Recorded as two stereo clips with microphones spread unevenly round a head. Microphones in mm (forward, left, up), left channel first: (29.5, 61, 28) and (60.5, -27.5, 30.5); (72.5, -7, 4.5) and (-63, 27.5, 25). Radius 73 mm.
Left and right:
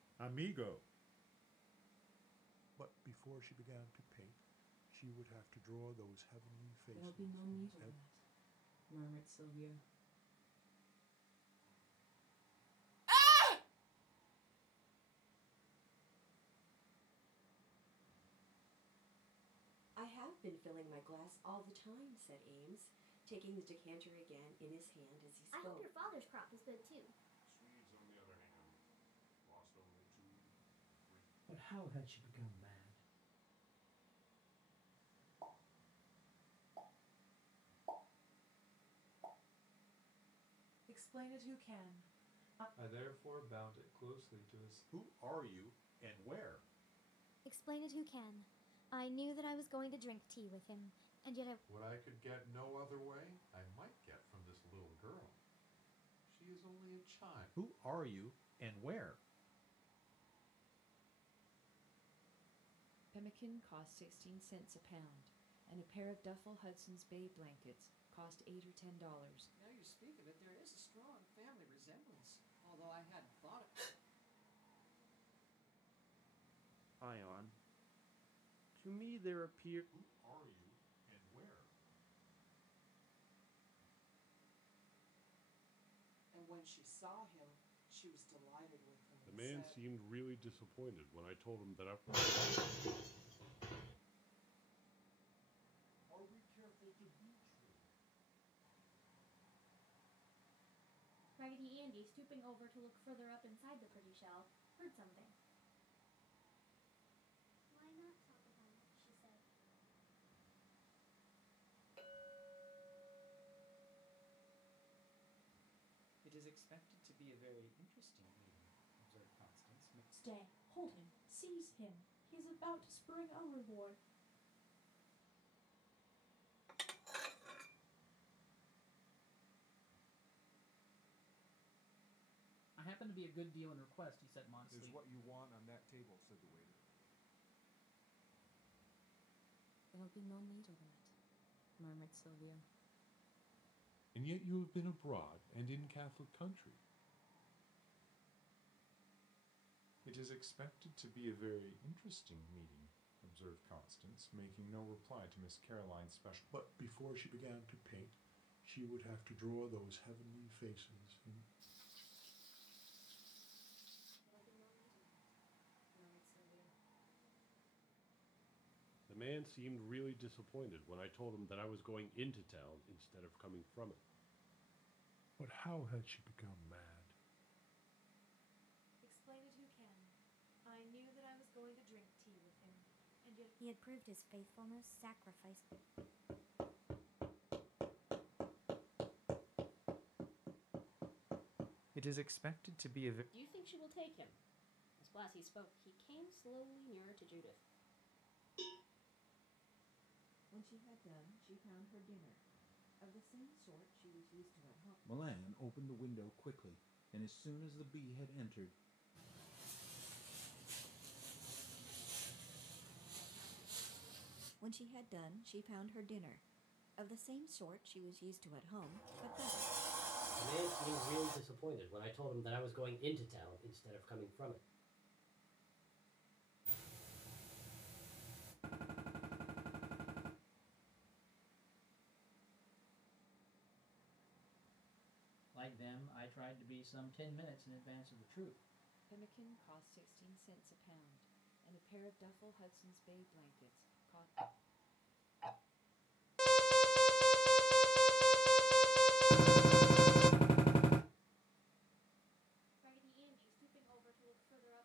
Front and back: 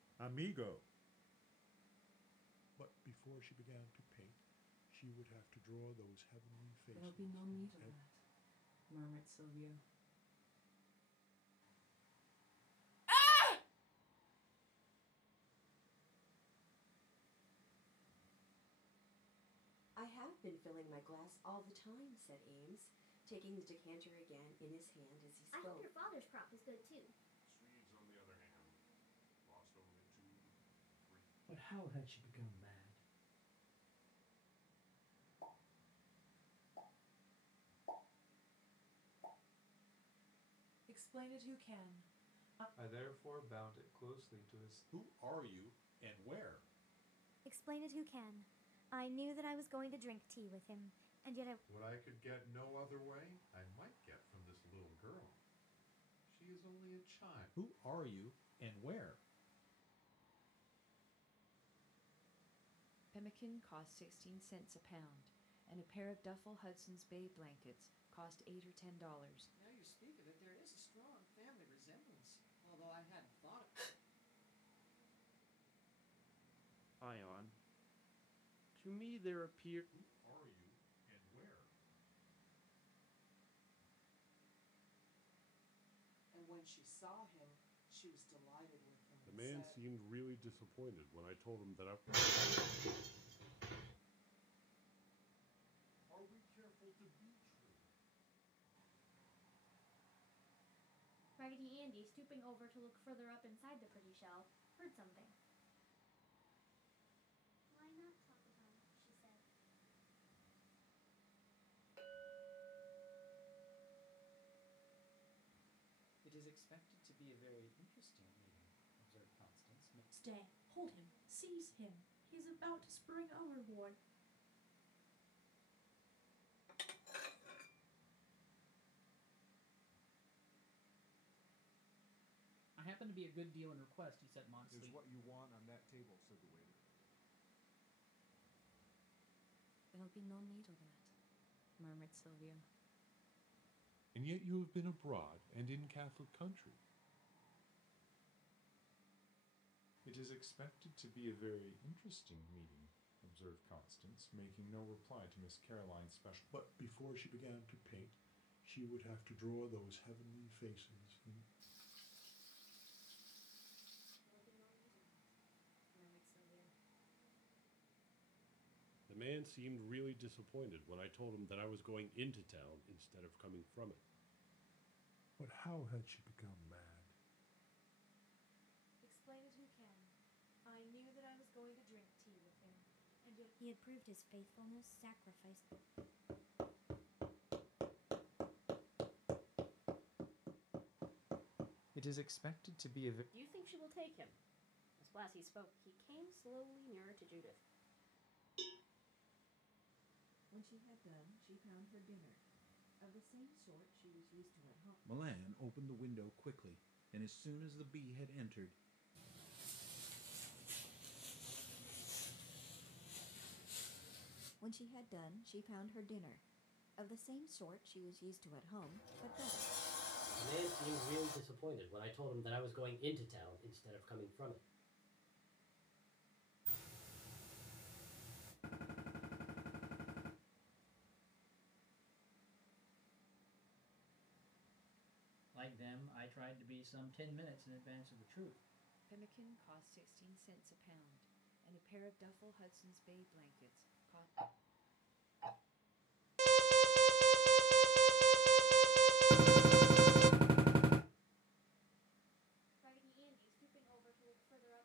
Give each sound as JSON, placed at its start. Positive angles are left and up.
{"t": 0.2, "sound": "a man speaking", "azimuth_deg": -125, "distance_m": 0.6}
{"t": 2.8, "sound": "a man speaking", "azimuth_deg": -15, "distance_m": 0.7}
{"t": 7.0, "sound": "a woman speaking", "azimuth_deg": -115, "distance_m": 1.6}
{"t": 13.1, "sound": "a scream", "azimuth_deg": -70, "distance_m": 0.8}
{"t": 20.0, "sound": "a woman speaking", "azimuth_deg": -80, "distance_m": 2.0}
{"t": 25.5, "sound": "a woman speaking", "azimuth_deg": -55, "distance_m": 1.9}
{"t": 27.5, "sound": "a man speaking", "azimuth_deg": -95, "distance_m": 3.0}
{"t": 31.5, "sound": "a man speaking", "azimuth_deg": -95, "distance_m": 1.8}
{"t": 35.4, "sound": "a pop", "azimuth_deg": -35, "distance_m": 1.9}
{"t": 40.9, "sound": "a woman speaking", "azimuth_deg": -135, "distance_m": 1.8}
{"t": 42.8, "sound": "a man speaking", "azimuth_deg": -105, "distance_m": 2.5}
{"t": 44.9, "sound": "a man speaking", "azimuth_deg": -140, "distance_m": 1.7}
{"t": 47.5, "sound": "a woman speaking", "azimuth_deg": 90, "distance_m": 0.5}
{"t": 51.7, "sound": "a man speaking", "azimuth_deg": -45, "distance_m": 2.5}
{"t": 57.6, "sound": "a man speaking", "azimuth_deg": 5, "distance_m": 0.7}
{"t": 63.1, "sound": "a woman speaking", "azimuth_deg": -100, "distance_m": 0.7}
{"t": 69.6, "sound": "a man speaking", "azimuth_deg": -60, "distance_m": 2.0}
{"t": 73.8, "sound": "a gasp", "azimuth_deg": -95, "distance_m": 3.0}
{"t": 77.0, "sound": "a man speaking", "azimuth_deg": -80, "distance_m": 0.6}
{"t": 79.9, "sound": "a man speaking", "azimuth_deg": -25, "distance_m": 2.5}
{"t": 86.3, "sound": "a woman speaking", "azimuth_deg": -70, "distance_m": 2.5}
{"t": 89.3, "sound": "a man speaking", "azimuth_deg": -135, "distance_m": 0.6}
{"t": 92.1, "sound": "breaking glass", "azimuth_deg": 170, "distance_m": 1.6}
{"t": 96.1, "sound": "a man speaking", "azimuth_deg": -115, "distance_m": 3.0}
{"t": 101.4, "sound": "a woman speaking", "azimuth_deg": -105, "distance_m": 2.0}
{"t": 107.7, "sound": "a woman speaking", "azimuth_deg": -115, "distance_m": 3.0}
{"t": 112.0, "sound": "a clink", "azimuth_deg": -125, "distance_m": 2.0}
{"t": 116.2, "sound": "a man speaking", "azimuth_deg": -70, "distance_m": 1.6}
{"t": 120.1, "sound": "a woman speaking", "azimuth_deg": 155, "distance_m": 1.8}
{"t": 126.7, "sound": "dishes clattering", "azimuth_deg": 20, "distance_m": 1.0}
{"t": 132.8, "sound": "a man speaking", "azimuth_deg": 125, "distance_m": 0.9}
{"t": 134.7, "sound": "a man speaking", "azimuth_deg": 50, "distance_m": 1.0}
{"t": 139.9, "sound": "a woman speaking", "azimuth_deg": 70, "distance_m": 0.6}
{"t": 144.2, "sound": "a man speaking", "azimuth_deg": 115, "distance_m": 0.7}
{"t": 150.1, "sound": "a man speaking", "azimuth_deg": -55, "distance_m": 1.3}
{"t": 156.5, "sound": "a man speaking", "azimuth_deg": -50, "distance_m": 1.4}
{"t": 161.6, "sound": "frying", "azimuth_deg": -115, "distance_m": 2.5}
{"t": 164.3, "sound": "a woman speaking", "azimuth_deg": -85, "distance_m": 2.5}
{"t": 169.1, "sound": "a man speaking", "azimuth_deg": -175, "distance_m": 0.6}
{"t": 175.4, "sound": "a man speaking", "azimuth_deg": 40, "distance_m": 0.7}
{"t": 179.0, "sound": "a woman speaking", "azimuth_deg": -80, "distance_m": 1.9}
{"t": 183.6, "sound": "a woman speaking", "azimuth_deg": -5, "distance_m": 0.9}
{"t": 185.7, "sound": "hammering", "azimuth_deg": -140, "distance_m": 1.2}
{"t": 191.9, "sound": "a man speaking", "azimuth_deg": -15, "distance_m": 0.6}
{"t": 193.3, "sound": "a woman speaking", "azimuth_deg": 90, "distance_m": 1.4}
{"t": 198.6, "sound": "a cowbell", "azimuth_deg": -140, "distance_m": 1.4}
{"t": 200.5, "sound": "a woman speaking", "azimuth_deg": -175, "distance_m": 1.2}
{"t": 205.1, "sound": "a man speaking", "azimuth_deg": 150, "distance_m": 0.5}
{"t": 209.2, "sound": "footsteps", "azimuth_deg": -155, "distance_m": 1.8}
{"t": 214.6, "sound": "a woman speaking", "azimuth_deg": -70, "distance_m": 0.7}
{"t": 218.8, "sound": "a sliding door", "azimuth_deg": -5, "distance_m": 1.1}
{"t": 220.4, "sound": "a man speaking", "azimuth_deg": -130, "distance_m": 2.5}
{"t": 226.7, "sound": "a hiss", "azimuth_deg": -105, "distance_m": 3.5}
{"t": 228.6, "sound": "a gunshot", "azimuth_deg": -45, "distance_m": 2.0}
{"t": 235.5, "sound": "a man speaking", "azimuth_deg": 130, "distance_m": 1.6}
{"t": 239.1, "sound": "a woman speaking", "azimuth_deg": 135, "distance_m": 0.9}
{"t": 244.4, "sound": "ticking", "azimuth_deg": -150, "distance_m": 0.8}
{"t": 246.4, "sound": "an alarm", "azimuth_deg": -175, "distance_m": 0.8}
{"t": 249.3, "sound": "a gunshot", "azimuth_deg": 135, "distance_m": 0.9}
{"t": 252.8, "sound": "a woman speaking", "azimuth_deg": -85, "distance_m": 3.0}